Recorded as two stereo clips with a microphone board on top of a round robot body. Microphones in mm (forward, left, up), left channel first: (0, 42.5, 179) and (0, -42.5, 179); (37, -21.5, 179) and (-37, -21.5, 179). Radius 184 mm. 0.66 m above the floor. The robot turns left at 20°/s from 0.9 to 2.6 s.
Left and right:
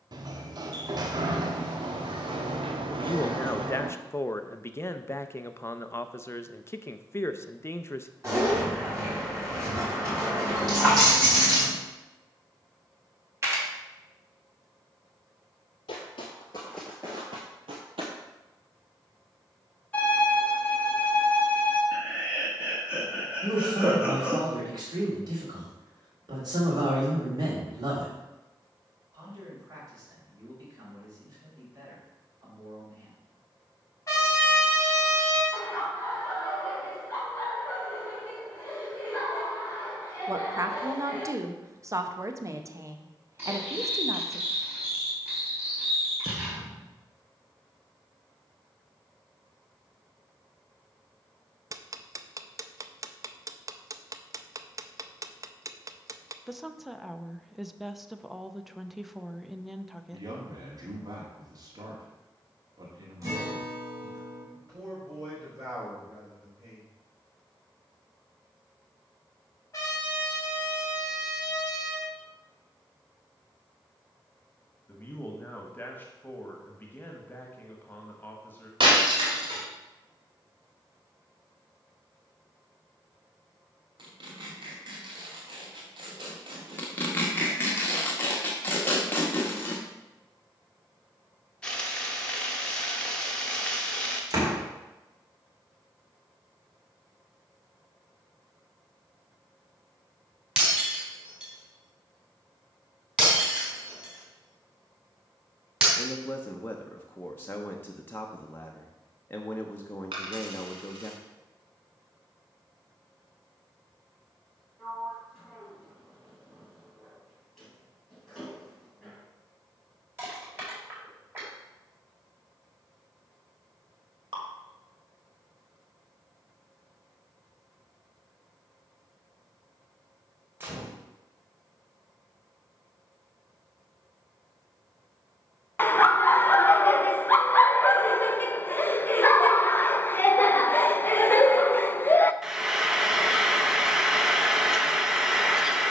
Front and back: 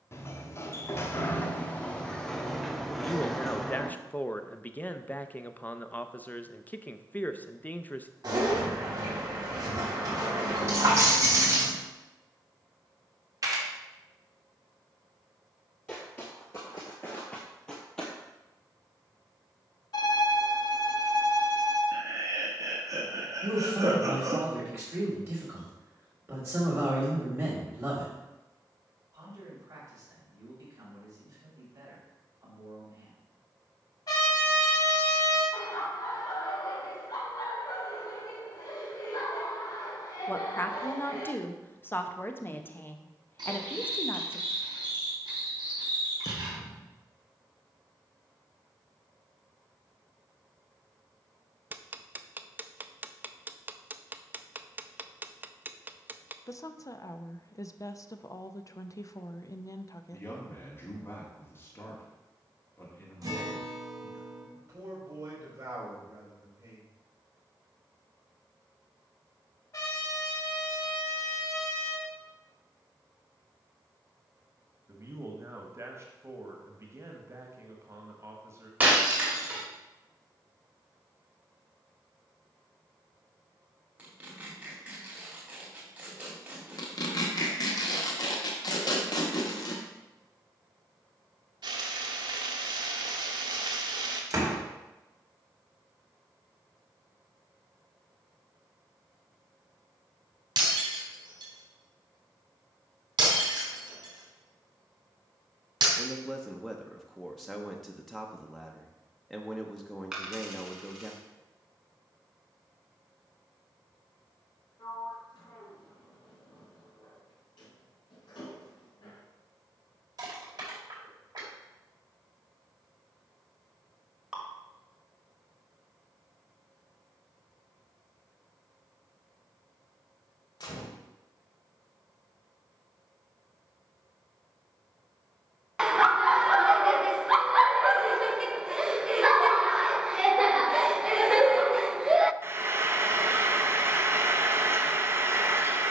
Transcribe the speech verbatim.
Buell now dashed forward and began backing upon the officers and kicking fierce and dangerous You will find my father extremely difficult, but some of our younger men love him. Ponder and practice, then, and you will become what is infinitely better, a moral man. What craft will not do, soft words may attain, and if these do not succeed, Basanta Hour is best of all the twenty-four in Nantucket. The young man drew back with a start, but in a moment... The poor boy devoured rather than ate. The mule now dashed forward and began backing upon the officer. In the pleasant weather, of course, I went to the top of the ladder, and when it was going to rain, I would go down.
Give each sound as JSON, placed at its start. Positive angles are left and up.
{"t": 0.1, "sound": "a sliding door", "azimuth_deg": -55, "distance_m": 0.8}
{"t": 2.9, "sound": "a man speaking", "azimuth_deg": 55, "distance_m": 0.7}
{"t": 8.2, "sound": "a zipper", "azimuth_deg": -150, "distance_m": 4.0}
{"t": 10.7, "sound": "keys jangling", "azimuth_deg": -130, "distance_m": 4.5}
{"t": 13.4, "sound": "a camera shutter", "azimuth_deg": -145, "distance_m": 2.5}
{"t": 15.9, "sound": "footsteps", "azimuth_deg": 75, "distance_m": 1.0}
{"t": 19.9, "sound": "a violin", "azimuth_deg": 20, "distance_m": 1.4}
{"t": 21.9, "sound": "laughter", "azimuth_deg": -165, "distance_m": 1.7}
{"t": 23.4, "sound": "a man speaking", "azimuth_deg": -130, "distance_m": 3.0}
{"t": 29.1, "sound": "a man speaking", "azimuth_deg": -140, "distance_m": 4.0}
{"t": 34.1, "sound": "a trumpet", "azimuth_deg": 35, "distance_m": 3.5}
{"t": 35.5, "sound": "laughter", "azimuth_deg": 25, "distance_m": 3.5}
{"t": 40.3, "sound": "a woman speaking", "azimuth_deg": -55, "distance_m": 1.0}
{"t": 43.4, "sound": "cutlery clinking", "azimuth_deg": -160, "distance_m": 4.5}
{"t": 46.2, "sound": "a thud", "azimuth_deg": -45, "distance_m": 1.6}
{"t": 51.7, "sound": "ticking", "azimuth_deg": -120, "distance_m": 0.7}
{"t": 56.5, "sound": "a woman speaking", "azimuth_deg": -5, "distance_m": 0.8}
{"t": 60.1, "sound": "a man speaking", "azimuth_deg": -55, "distance_m": 1.6}
{"t": 63.2, "sound": "a guitar", "azimuth_deg": -140, "distance_m": 2.5}
{"t": 64.5, "sound": "a man speaking", "azimuth_deg": -135, "distance_m": 4.0}
{"t": 69.7, "sound": "a trumpet", "azimuth_deg": 35, "distance_m": 3.0}
{"t": 74.9, "sound": "a man speaking", "azimuth_deg": 145, "distance_m": 1.5}
{"t": 78.8, "sound": "breaking glass", "azimuth_deg": -115, "distance_m": 2.5}
{"t": 84.0, "sound": "tearing paper", "azimuth_deg": -110, "distance_m": 2.5}
{"t": 86.8, "sound": "tearing paper", "azimuth_deg": 25, "distance_m": 1.5}
{"t": 91.6, "sound": "frying", "azimuth_deg": 165, "distance_m": 1.0}
{"t": 94.3, "sound": "a door slam", "azimuth_deg": -135, "distance_m": 2.5}
{"t": 100.6, "sound": "breaking glass", "azimuth_deg": -170, "distance_m": 3.5}
{"t": 106.0, "sound": "a man speaking", "azimuth_deg": 80, "distance_m": 1.1}
{"t": 110.1, "sound": "a dropped coin", "azimuth_deg": -100, "distance_m": 1.4}
{"t": 114.8, "sound": "a sliding door", "azimuth_deg": 0, "distance_m": 2.5}
{"t": 120.2, "sound": "crushing", "azimuth_deg": -155, "distance_m": 4.5}
{"t": 124.3, "sound": "dripping", "azimuth_deg": -105, "distance_m": 1.8}
{"t": 130.6, "sound": "a gunshot", "azimuth_deg": -30, "distance_m": 1.6}
{"t": 135.8, "sound": "laughter", "azimuth_deg": 110, "distance_m": 0.6}
{"t": 142.4, "sound": "frying", "azimuth_deg": -170, "distance_m": 1.0}